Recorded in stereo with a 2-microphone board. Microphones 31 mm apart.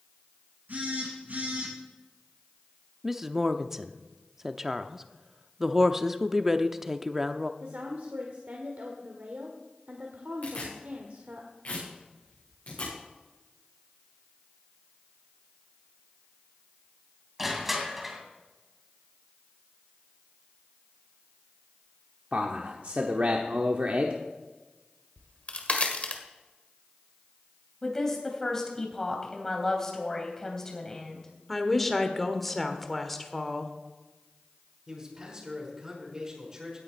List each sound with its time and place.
0.7 s a phone buzzing: 75° right (ahead or behind), 6.5 m
3.0 s a woman speaking: 5° right (ahead or behind), 0.6 m
7.6 s a woman speaking: 60° right (ahead or behind), 1.5 m
10.4 s tearing paper: 45° left (ahead or behind), 7.5 m
17.4 s crushing: 10° right (ahead or behind), 2.5 m
22.3 s a man speaking: 50° right (ahead or behind), 1.1 m
25.2 s a crack: 45° left (ahead or behind), 1.7 m
27.8 s a woman speaking: 10° left (ahead or behind), 3 m
31.5 s a woman speaking: 5° left (ahead or behind), 1.4 m
34.9 s a man speaking: 20° right (ahead or behind), 5 m